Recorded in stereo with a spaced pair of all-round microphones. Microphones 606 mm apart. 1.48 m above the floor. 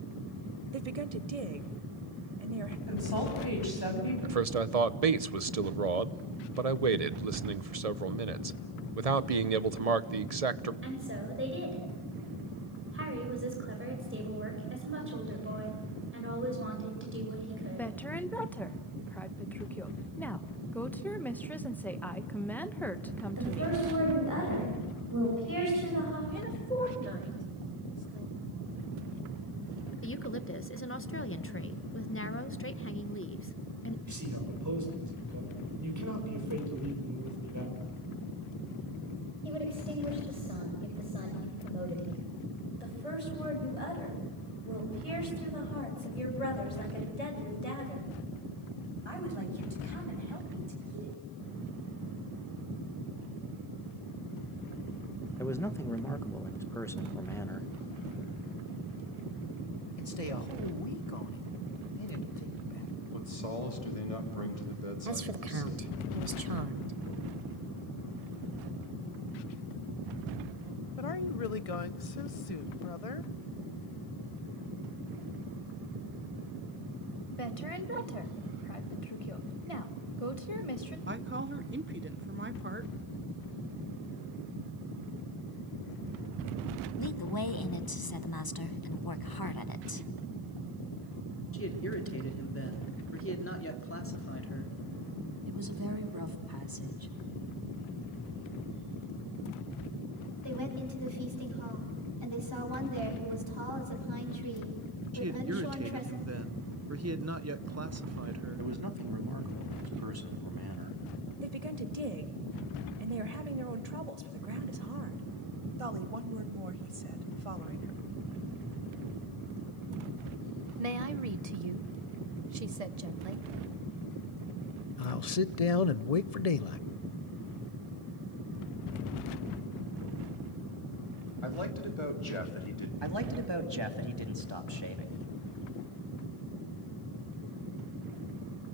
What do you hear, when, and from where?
0.7 s a woman speaking: 65° right (ahead or behind), 0.9 m; by 2.8 s 70° right (ahead or behind), 2.5 m
2.9 s a woman speaking: 40° left (ahead or behind), 9 m
4.2 s a man speaking: 75° right (ahead or behind), 1.1 m
10.8 s a woman speaking: 20° right (ahead or behind), 8.5 m
17.7 s a woman speaking: 5° left (ahead or behind), 1.4 m
23.4 s a woman speaking: 30° right (ahead or behind), 9.5 m
26.3 s a woman speaking: 85° right, 5 m
30.0 s a woman speaking: 20° left (ahead or behind), 1.6 m
34.0 s a man speaking: 30° right (ahead or behind), 6 m
39.4 s a woman speaking: 60° left (ahead or behind), 6.5 m
42.8 s a woman speaking: 85° left, 8.5 m
49.0 s a woman speaking: 45° right (ahead or behind), 8 m
55.4 s a man speaking: 5° left (ahead or behind), 1.8 m
60.0 s a man speaking: 70° left (ahead or behind), 1.9 m
63.1 s a man speaking: 65° left (ahead or behind), 3 m
65.0 s a woman speaking: 75° right (ahead or behind), 1.3 m
71.0 s a woman speaking: 65° left (ahead or behind), 0.8 m
77.3 s a woman speaking: 60° left (ahead or behind), 2.5 m
81.1 s a woman speaking: 20° right (ahead or behind), 1.0 m
87.0 s a woman speaking: 35° left (ahead or behind), 1.2 m
91.5 s a man speaking: 20° left (ahead or behind), 3 m
95.5 s a woman speaking: 35° right (ahead or behind), 3 m
100.4 s a woman speaking: 45° right (ahead or behind), 5.5 m
105.1 s a man speaking: 25° right (ahead or behind), 0.9 m
108.6 s a man speaking: 35° right (ahead or behind), 2.5 m
111.4 s a woman speaking: 85° right, 2.5 m
115.8 s a woman speaking: 60° right (ahead or behind), 1.8 m
120.8 s a woman speaking: 80° right, 1.1 m
125.0 s a man speaking: 75° left (ahead or behind), 0.8 m
131.4 s a man speaking: 55° left (ahead or behind), 3 m
133.0 s a man speaking: 45° right (ahead or behind), 3 m